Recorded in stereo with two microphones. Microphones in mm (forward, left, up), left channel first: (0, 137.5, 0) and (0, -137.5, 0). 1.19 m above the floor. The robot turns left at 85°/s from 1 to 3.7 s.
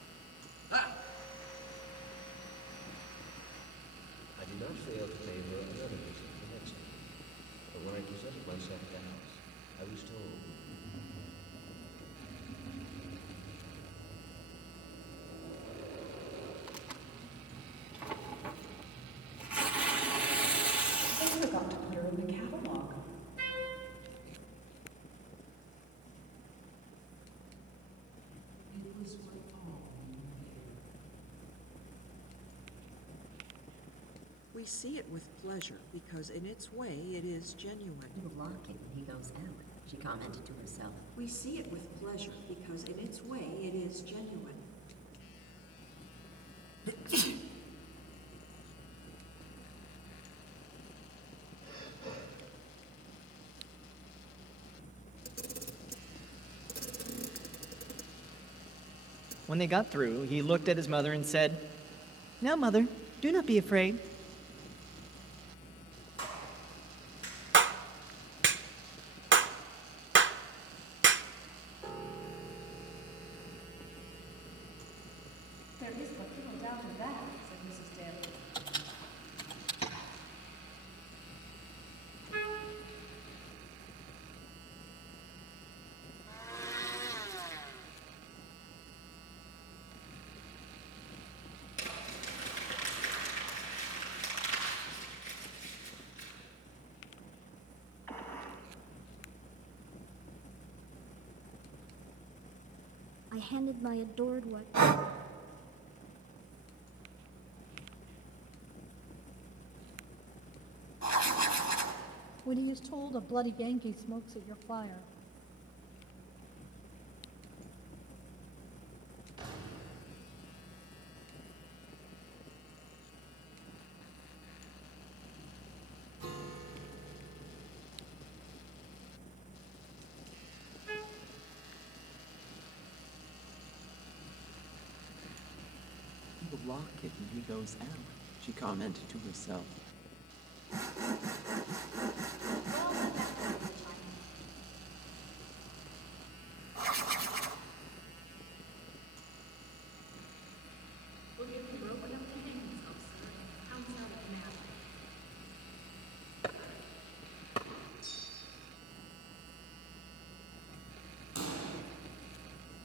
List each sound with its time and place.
0.7 s a shout: 75° left (ahead or behind), 2 m
4.4 s a man speaking: 25° left (ahead or behind), 4 m
10.7 s tapping: 25° left (ahead or behind), 7 m
16.7 s tearing paper: 5° right (ahead or behind), 2.5 m
21.1 s a woman speaking: 25° left (ahead or behind), 8 m
23.4 s a trumpet: 35° left (ahead or behind), 10 m
28.7 s a woman speaking: 65° left (ahead or behind), 9 m
34.5 s a woman speaking: 50° left (ahead or behind), 0.6 m
38.1 s a woman speaking: 60° right (ahead or behind), 1.6 m
41.2 s a woman speaking: 80° left, 3.5 m
46.9 s a sneeze: 75° left (ahead or behind), 1.4 m
51.6 s breathing: 15° left (ahead or behind), 2.5 m
55.2 s a camera shutter: 35° left (ahead or behind), 2.5 m
59.5 s a man speaking: centre (ahead or behind), 0.6 m
66.2 s a clap: 20° left (ahead or behind), 8.5 m
67.5 s a clap: 45° right (ahead or behind), 0.6 m
71.8 s a piano: 5° right (ahead or behind), 2.5 m
75.8 s a woman speaking: 15° left (ahead or behind), 7.5 m
78.2 s typing on a keyboard: 15° left (ahead or behind), 2.5 m
79.8 s tapping: 20° left (ahead or behind), 4 m
82.3 s a trumpet: 60° left (ahead or behind), 4 m
86.3 s a blender: 10° left (ahead or behind), 0.6 m
91.8 s crumpling: 25° left (ahead or behind), 8.5 m
98.1 s a gunshot: 10° left (ahead or behind), 2.5 m
103.3 s a woman speaking: 55° right (ahead or behind), 0.6 m
104.7 s breathing: 85° right, 1.3 m
111.0 s writing: 80° left, 2.5 m
112.5 s a woman speaking: 15° left (ahead or behind), 1.0 m
119.4 s an explosion: 15° right (ahead or behind), 5 m
126.2 s a guitar: 65° right (ahead or behind), 1.2 m
130.9 s a trumpet: 5° left (ahead or behind), 1.2 m
136.4 s a woman speaking: centre (ahead or behind), 1.3 m
140.7 s sawing: 10° right (ahead or behind), 0.7 m
142.7 s a woman speaking: 45° left (ahead or behind), 6.5 m
146.8 s writing: 35° right (ahead or behind), 1.5 m
151.4 s a woman speaking: 50° left (ahead or behind), 5 m
156.4 s chopping: 20° left (ahead or behind), 2.5 m
158.0 s a bell: 35° left (ahead or behind), 8 m
161.3 s a pop: 80° left, 5 m